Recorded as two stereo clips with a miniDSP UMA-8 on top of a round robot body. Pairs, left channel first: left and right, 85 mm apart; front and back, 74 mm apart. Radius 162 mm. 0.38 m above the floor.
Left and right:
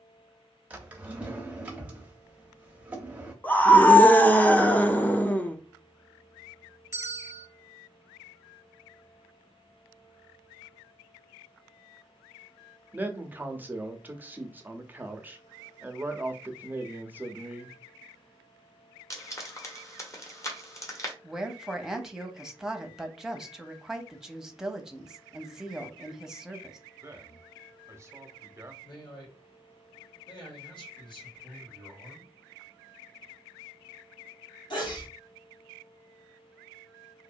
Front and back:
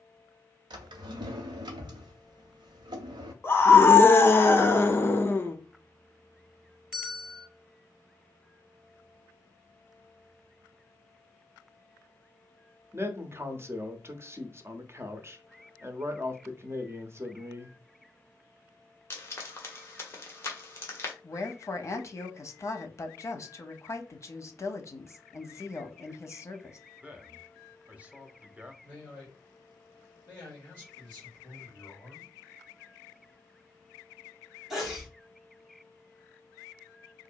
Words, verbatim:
Ned and Conseil took seats on the couch, and right off the Canadian said to me, "Wherefore Antiochus thought it but just to requite the Jew's diligence and zeal in his service." Then I softly gasped, May I, may I ask for the support of your arm?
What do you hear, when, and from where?
0.7 s a drawer: 165° right, 0.5 m
3.4 s a scream: 30° left, 0.9 m
6.9 s a bell: 105° right, 1.4 m
12.9 s a man speaking: 150° right, 0.9 m
19.1 s frying: 45° left, 1.3 m
21.2 s a woman speaking: 5° right, 1.0 m
27.0 s a man speaking: 120° right, 1.2 m
28.8 s a man speaking: 65° left, 3 m
34.7 s a sneeze: 95° left, 2.5 m